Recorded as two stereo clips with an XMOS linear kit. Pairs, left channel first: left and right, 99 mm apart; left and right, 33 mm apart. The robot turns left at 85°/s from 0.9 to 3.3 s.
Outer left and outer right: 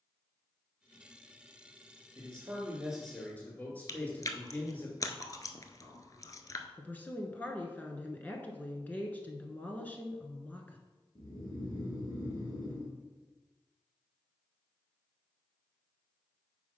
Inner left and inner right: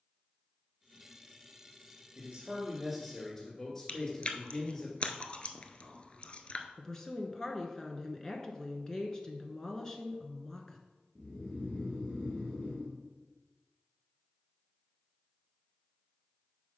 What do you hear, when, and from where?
2.2 s a man speaking: 110° right, 2.0 m; by 4.9 s 150° left, 2.0 m
3.9 s chewing: 40° left (ahead or behind), 0.6 m
6.8 s a woman speaking: 20° left (ahead or behind), 1.1 m
11.2 s snoring: 50° left (ahead or behind), 2.5 m